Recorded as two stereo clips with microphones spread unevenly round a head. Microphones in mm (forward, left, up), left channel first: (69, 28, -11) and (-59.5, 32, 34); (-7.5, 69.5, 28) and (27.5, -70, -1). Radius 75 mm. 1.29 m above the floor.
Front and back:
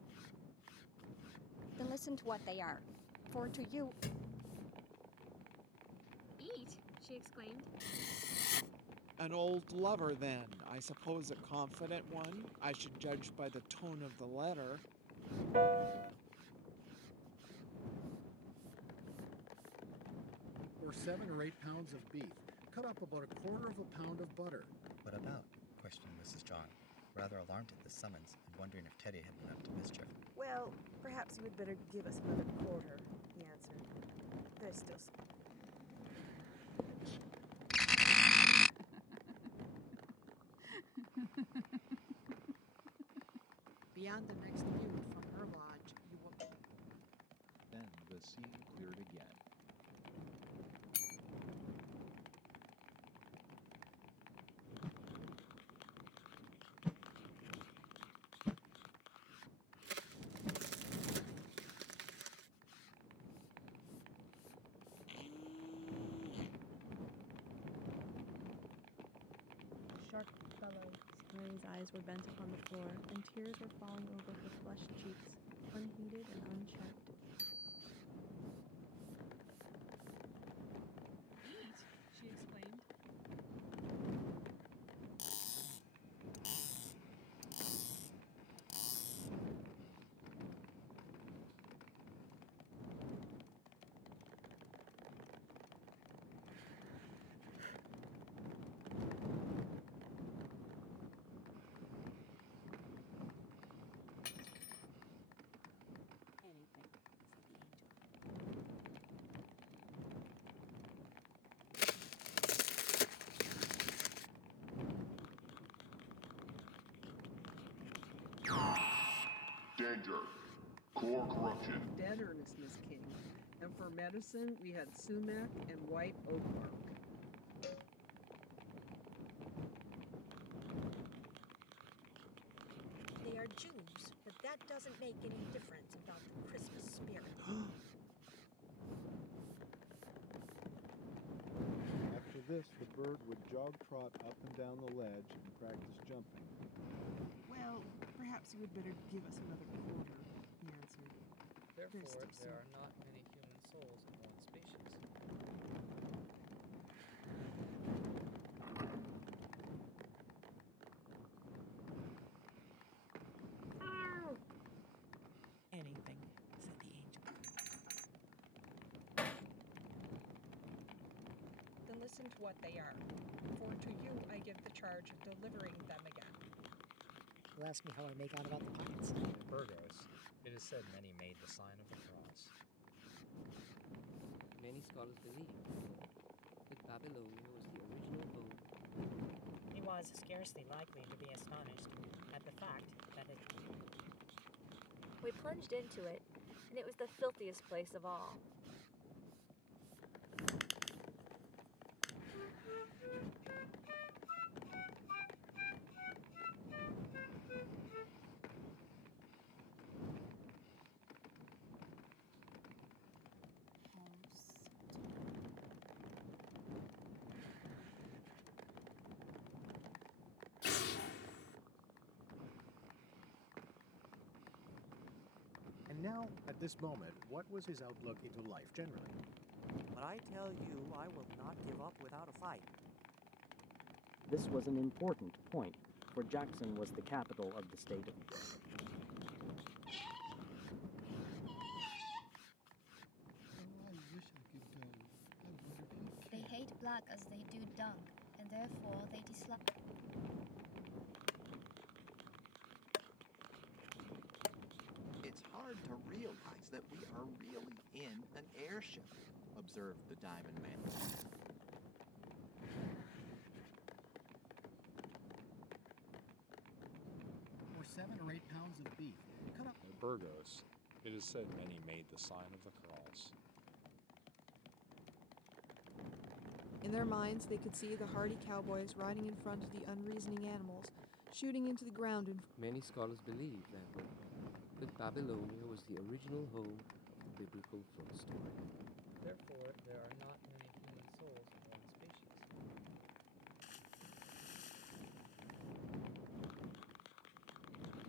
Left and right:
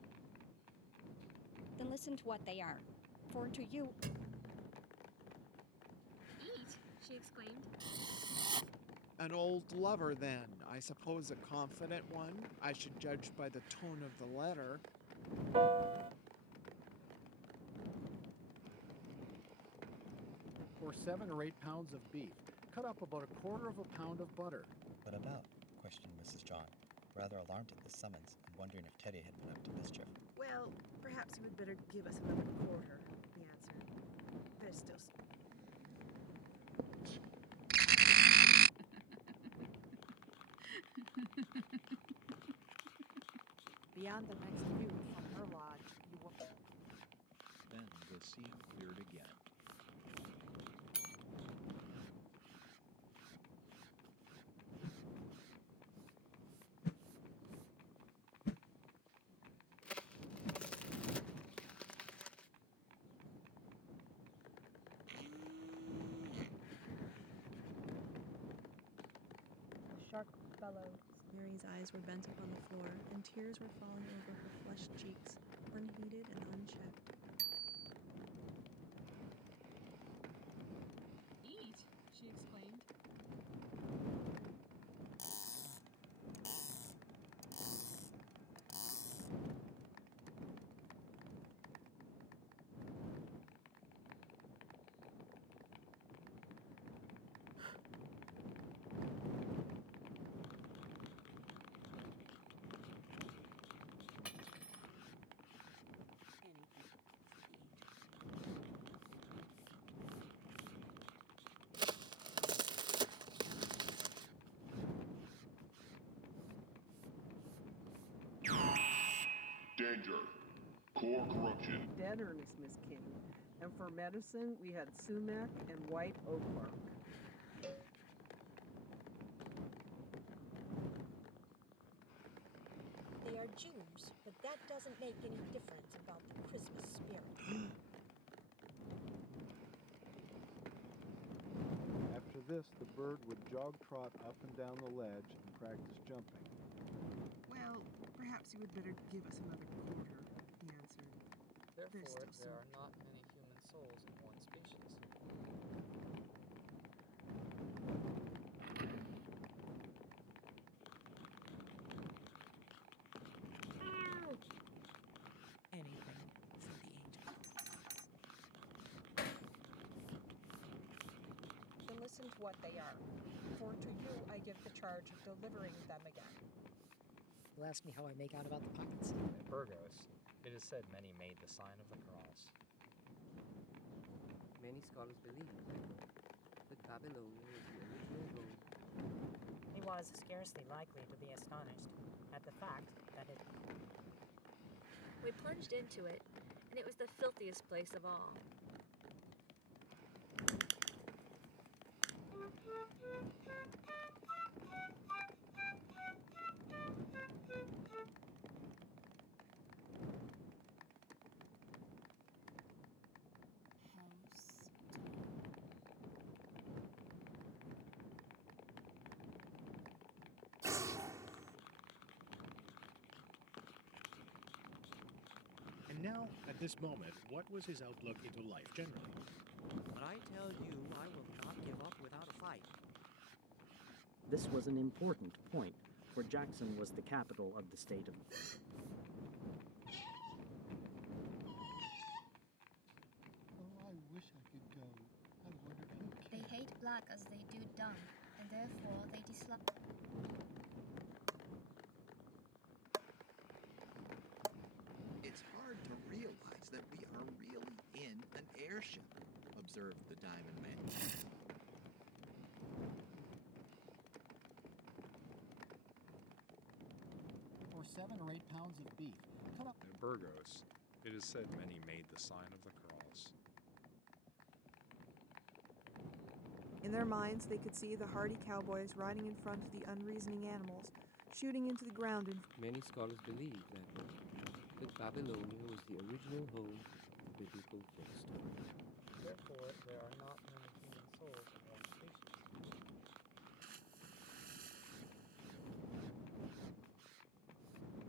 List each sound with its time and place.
1.8 s a woman speaking: 50° left
4.0 s a thud: 40° right
6.4 s a woman speaking: 95° right
7.8 s writing: 15° right
9.2 s a woman speaking: 135° left
15.5 s a piano: 135° right
20.8 s a man speaking: 155° right
25.1 s a man speaking: 30° right
30.4 s a woman speaking: 100° left
35.2 s writing: 105° right
38.8 s laughter: 110° right
44.0 s a woman speaking: 155° right
46.4 s a cowbell: 40° left
47.7 s a man speaking: 115° right
50.9 s a bell: 15° left
54.8 s a whoosh: 85° left
59.8 s a crack: 170° right
65.1 s a blender: 55° right
69.9 s a woman speaking: 155° right
71.3 s a woman speaking: 95° right
77.4 s a bicycle bell: 105° right
81.4 s a woman speaking: 135° right
85.2 s cutlery clinking: 40° left
97.6 s breathing: 140° right
104.2 s cutlery clinking: 10° left
106.4 s a woman speaking: 60° right
111.7 s a crack: 10° right
118.4 s an alarm: 110° right
122.0 s a woman speaking: 5° left
127.6 s a cowbell: 10° left
133.2 s a woman speaking: 20° right
137.4 s a gasp: 115° right
142.1 s a man speaking: 15° left
147.5 s a woman speaking: 50° right
151.8 s a man speaking: 140° right
158.6 s a thud: 110° right
163.7 s a cat meowing: 125° right
165.7 s a woman speaking: 140° left
167.3 s a doorbell: 145° right
169.2 s hammering: 85° left
171.9 s a woman speaking: 150° right
177.6 s a man speaking: 145° left
179.3 s a man speaking: 10° left
184.6 s a man speaking: 30° left
189.7 s a man speaking: 35° left
195.2 s a woman speaking: 100° right
200.4 s tapping: 95° right
202.3 s a flute: 15° left
213.8 s a woman speaking: 130° right
220.6 s an explosion: straight ahead
225.9 s a man speaking: 105° right
229.9 s a man speaking: 95° left
234.3 s a man speaking: 85° right
238.3 s a gasp: 115° right
239.9 s a squeak: 130° left
243.6 s a man speaking: 10° left
246.3 s a woman speaking: 45° right
249.7 s chopping: 10° right
255.2 s a man speaking: 95° right
260.9 s tearing paper: 115° right
267.7 s a man speaking: 15° right
269.8 s a man speaking: 125° left
276.8 s a woman speaking: 15° right
282.6 s a man speaking: 50° left
289.2 s a man speaking: 170° left
293.6 s a splash: 45° right